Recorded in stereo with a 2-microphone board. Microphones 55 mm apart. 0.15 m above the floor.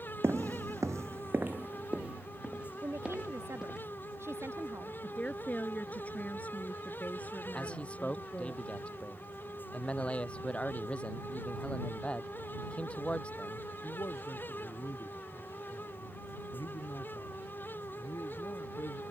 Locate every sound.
0.2 s footsteps: 50° right (ahead or behind); by 3.8 s 15° right (ahead or behind)
2.8 s a woman speaking: 50° right (ahead or behind)
5.0 s a woman speaking: 30° left (ahead or behind)
7.5 s a man speaking: 20° left (ahead or behind)
13.8 s a man speaking: 85° left